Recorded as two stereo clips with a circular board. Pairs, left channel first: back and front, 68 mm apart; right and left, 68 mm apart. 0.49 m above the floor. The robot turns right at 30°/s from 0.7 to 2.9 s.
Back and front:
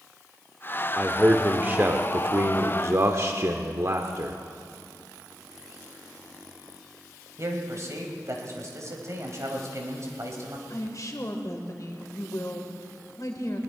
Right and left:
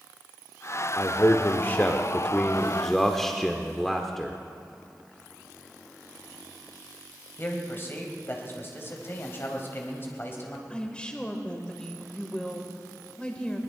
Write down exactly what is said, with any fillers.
I heard him shout between exhaustion and laughter. You perceive that his rusticity and shallow skimmings placed him on. I am sure, Bethany, you will, my dear.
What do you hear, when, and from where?
1.0 s a man speaking: 70° right, 0.9 m; by 4.4 s 10° right, 0.9 m
7.4 s a man speaking: 40° right, 2.5 m
10.7 s a woman speaking: 165° right, 2 m